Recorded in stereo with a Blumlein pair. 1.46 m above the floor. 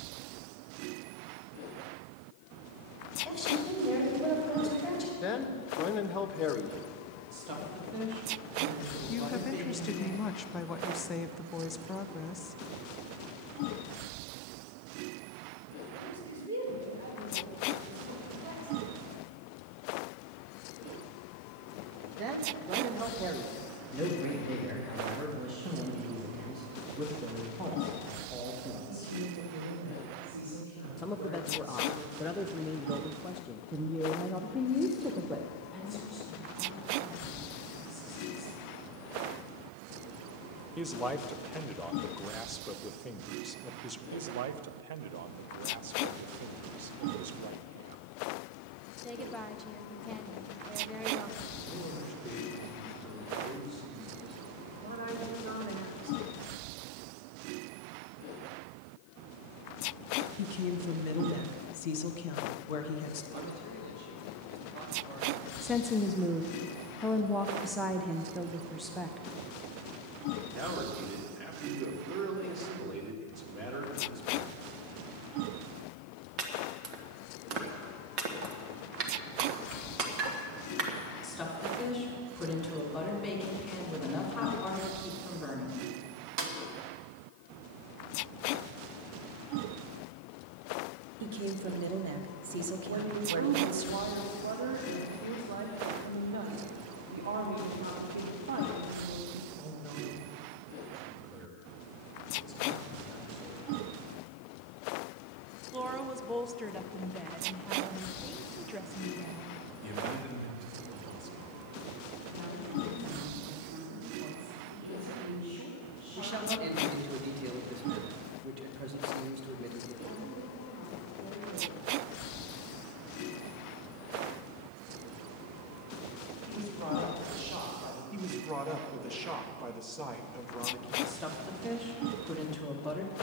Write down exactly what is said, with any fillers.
Then, join and help Harry. Stop the fish. You have interested me much by what you say of the boy's progress. Then, join and help Harry. No great vigor, however, was shown in these attempts, which were repulsed all points. Some of the bets were off, but others remained an open question. Didn't you have not been used to the way? His life depended on the grasp of the fingers of his his life depended on the grasp of the fingers of his right hand. Say goodbye to your companion. They are very welcome. He came from Middle Neck, Cecil County, where he had studied. Sensing his mood, Helen walked beside him filled with respect. Now repeated after you have thoroughly assimilated its matter of respect. Stuff the fish, put into a buttered baking pan with enough hot water to keep from burning. He came from Middle Neck, Cecil County, where he had swallowed butter and his life from nothing. The army did not take fight. Laura was bolstered up in bed and had on a dainty dressing gown. We shall not enter into a detail of this matter, which at present seems to admit of it. He was brought up with a shock by the, he was brought up with a shock by the sight of Ronicky. Stuff the fish, put into a buttered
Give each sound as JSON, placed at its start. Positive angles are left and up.
{"t": 3.2, "sound": "a woman speaking", "azimuth_deg": -5, "distance_m": 6.0}
{"t": 5.2, "sound": "a man speaking", "azimuth_deg": 30, "distance_m": 1.1}
{"t": 7.3, "sound": "a woman speaking", "azimuth_deg": -35, "distance_m": 2.5}
{"t": 9.1, "sound": "a woman speaking", "azimuth_deg": 20, "distance_m": 0.6}
{"t": 15.9, "sound": "a man speaking", "azimuth_deg": -60, "distance_m": 4.5}
{"t": 22.2, "sound": "a man speaking", "azimuth_deg": -45, "distance_m": 1.2}
{"t": 23.9, "sound": "a man speaking", "azimuth_deg": -25, "distance_m": 2.0}
{"t": 28.9, "sound": "a woman speaking", "azimuth_deg": -70, "distance_m": 4.0}
{"t": 31.0, "sound": "a man speaking", "azimuth_deg": 15, "distance_m": 0.6}
{"t": 33.7, "sound": "a woman speaking", "azimuth_deg": 0, "distance_m": 1.1}
{"t": 35.7, "sound": "a woman speaking", "azimuth_deg": 10, "distance_m": 6.0}
{"t": 40.8, "sound": "a man speaking", "azimuth_deg": 0, "distance_m": 0.8}
{"t": 44.1, "sound": "a man speaking", "azimuth_deg": -55, "distance_m": 0.7}
{"t": 49.0, "sound": "a woman speaking", "azimuth_deg": -15, "distance_m": 1.1}
{"t": 51.6, "sound": "a man speaking", "azimuth_deg": -20, "distance_m": 4.5}
{"t": 54.8, "sound": "a woman speaking", "azimuth_deg": -55, "distance_m": 1.5}
{"t": 60.4, "sound": "a woman speaking", "azimuth_deg": 55, "distance_m": 1.1}
{"t": 63.3, "sound": "a man speaking", "azimuth_deg": -40, "distance_m": 2.5}
{"t": 65.6, "sound": "a woman speaking", "azimuth_deg": 0, "distance_m": 0.8}
{"t": 70.5, "sound": "a man speaking", "azimuth_deg": -25, "distance_m": 3.0}
{"t": 76.4, "sound": "chopping", "azimuth_deg": -35, "distance_m": 1.6}
{"t": 81.2, "sound": "a woman speaking", "azimuth_deg": 15, "distance_m": 5.0}
{"t": 86.4, "sound": "a snare drum", "azimuth_deg": -40, "distance_m": 2.0}
{"t": 91.2, "sound": "a woman speaking", "azimuth_deg": -55, "distance_m": 1.1}
{"t": 92.9, "sound": "a woman speaking", "azimuth_deg": -70, "distance_m": 1.2}
{"t": 99.6, "sound": "a man speaking", "azimuth_deg": 0, "distance_m": 5.0}
{"t": 105.7, "sound": "a woman speaking", "azimuth_deg": -10, "distance_m": 0.8}
{"t": 109.8, "sound": "a man speaking", "azimuth_deg": -35, "distance_m": 2.5}
{"t": 112.3, "sound": "a woman speaking", "azimuth_deg": -45, "distance_m": 3.5}
{"t": 116.2, "sound": "a man speaking", "azimuth_deg": -40, "distance_m": 1.7}
{"t": 120.0, "sound": "a woman speaking", "azimuth_deg": -50, "distance_m": 3.0}
{"t": 126.5, "sound": "a man speaking", "azimuth_deg": -40, "distance_m": 5.0}
{"t": 128.1, "sound": "a man speaking", "azimuth_deg": -20, "distance_m": 1.6}
{"t": 131.1, "sound": "a woman speaking", "azimuth_deg": -5, "distance_m": 2.5}